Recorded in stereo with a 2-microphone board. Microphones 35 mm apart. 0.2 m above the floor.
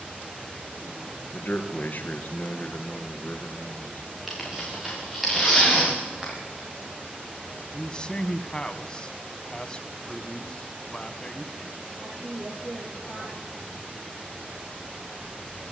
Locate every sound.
1.3 s a man speaking: 50° left (ahead or behind), 3.5 m
4.3 s tearing paper: 5° right (ahead or behind), 9.5 m
7.7 s a man speaking: 25° left (ahead or behind), 1.7 m
12.0 s a woman speaking: 55° right (ahead or behind), 5.5 m